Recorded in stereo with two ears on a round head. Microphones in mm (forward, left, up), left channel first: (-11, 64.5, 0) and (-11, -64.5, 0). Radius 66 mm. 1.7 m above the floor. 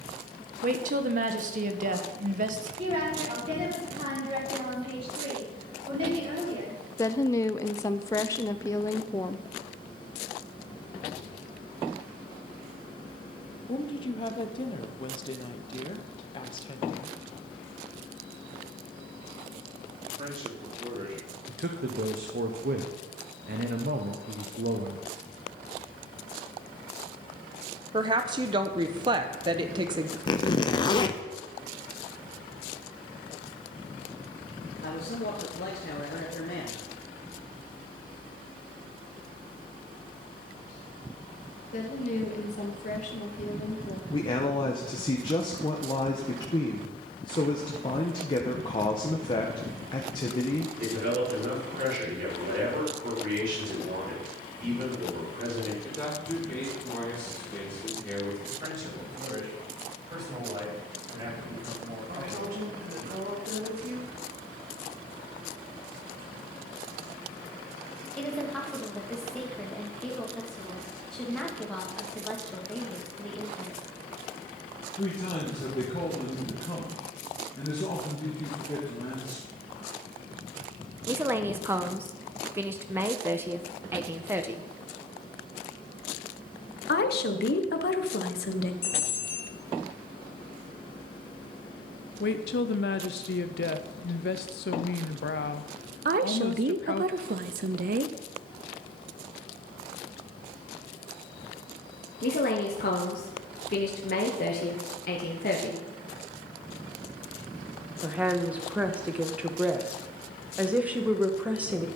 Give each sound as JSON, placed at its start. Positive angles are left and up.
{"t": 0.6, "sound": "a woman speaking", "side_deg": -60, "distance_m": 1.2}
{"t": 2.8, "sound": "a woman speaking", "side_deg": -40, "distance_m": 4.5}
{"t": 7.0, "sound": "a woman speaking", "side_deg": 20, "distance_m": 0.5}
{"t": 13.7, "sound": "a woman speaking", "side_deg": 30, "distance_m": 1.0}
{"t": 20.1, "sound": "a man speaking", "side_deg": -35, "distance_m": 2.5}
{"t": 21.5, "sound": "a man speaking", "side_deg": -70, "distance_m": 1.0}
{"t": 27.9, "sound": "a woman speaking", "side_deg": -30, "distance_m": 0.9}
{"t": 30.3, "sound": "a zipper", "side_deg": 35, "distance_m": 0.6}
{"t": 34.8, "sound": "a man speaking", "side_deg": 60, "distance_m": 1.4}
{"t": 41.7, "sound": "a woman speaking", "side_deg": 55, "distance_m": 2.0}
{"t": 44.1, "sound": "a man speaking", "side_deg": 35, "distance_m": 1.1}
{"t": 50.8, "sound": "a man speaking", "side_deg": -60, "distance_m": 5.5}
{"t": 55.8, "sound": "a man speaking", "side_deg": 15, "distance_m": 3.0}
{"t": 58.5, "sound": "a man speaking", "side_deg": -30, "distance_m": 4.5}
{"t": 62.1, "sound": "a woman speaking", "side_deg": -70, "distance_m": 3.5}
{"t": 68.2, "sound": "a woman speaking", "side_deg": 5, "distance_m": 2.5}
{"t": 75.0, "sound": "a man speaking", "side_deg": 25, "distance_m": 1.8}
{"t": 81.1, "sound": "a woman speaking", "side_deg": -15, "distance_m": 0.8}
{"t": 86.9, "sound": "a woman speaking", "side_deg": 80, "distance_m": 1.2}
{"t": 88.8, "sound": "a bell", "side_deg": 70, "distance_m": 1.9}
{"t": 92.2, "sound": "a woman speaking", "side_deg": 75, "distance_m": 0.6}
{"t": 96.0, "sound": "a woman speaking", "side_deg": -65, "distance_m": 0.5}
{"t": 102.2, "sound": "a woman speaking", "side_deg": 60, "distance_m": 1.2}
{"t": 108.0, "sound": "a woman speaking", "side_deg": -10, "distance_m": 1.2}